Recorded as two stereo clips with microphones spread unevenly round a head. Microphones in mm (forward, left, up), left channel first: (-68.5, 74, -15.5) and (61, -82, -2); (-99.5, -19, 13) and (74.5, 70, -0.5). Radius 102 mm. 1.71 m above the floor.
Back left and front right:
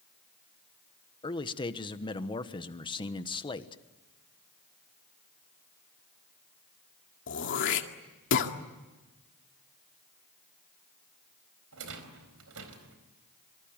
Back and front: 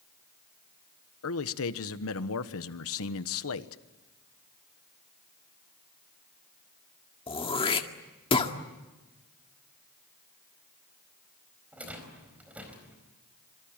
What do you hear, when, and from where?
1.2 s a man speaking: 160° right, 1.4 m
7.3 s throat clearing: 150° left, 2.0 m
11.7 s a rattle: 60° right, 4 m